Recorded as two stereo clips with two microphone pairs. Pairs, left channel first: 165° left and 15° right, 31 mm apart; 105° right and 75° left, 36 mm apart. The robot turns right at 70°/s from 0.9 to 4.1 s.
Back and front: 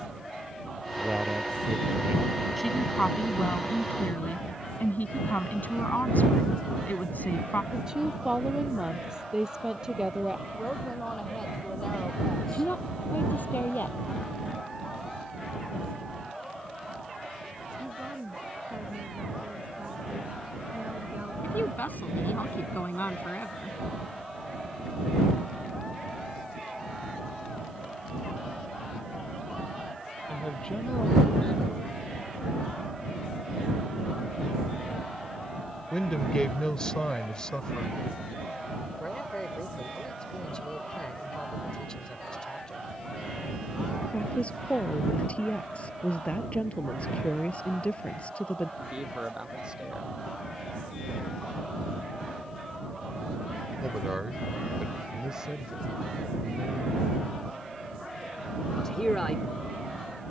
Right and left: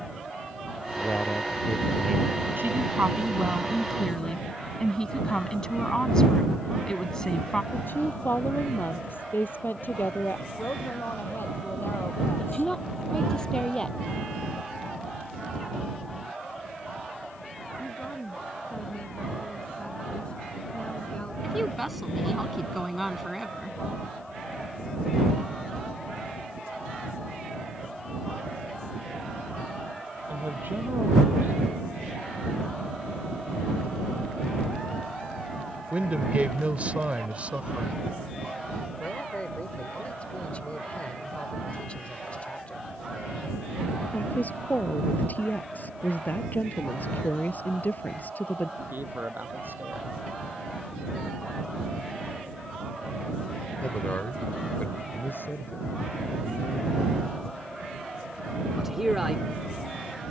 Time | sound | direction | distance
1.0 | a man speaking | 90° right | ?
2.6 | a woman speaking | 75° left | ?
7.7 | a woman speaking | 80° right | ?
10.5 | a woman speaking | 120° right | ?
12.4 | a woman speaking | 175° right | ?
17.8 | a woman speaking | 45° right | ?
21.4 | a woman speaking | 160° left | ?
30.3 | a man speaking | 100° left | ?
35.9 | a man speaking | 110° left | ?
39.0 | a man speaking | 140° right | ?
44.1 | a woman speaking | 145° right | ?
48.8 | a man speaking | 50° left | ?
53.8 | a man speaking | 80° right | ?
55.1 | a man speaking | 85° right | ?
58.8 | a man speaking | 135° left | ?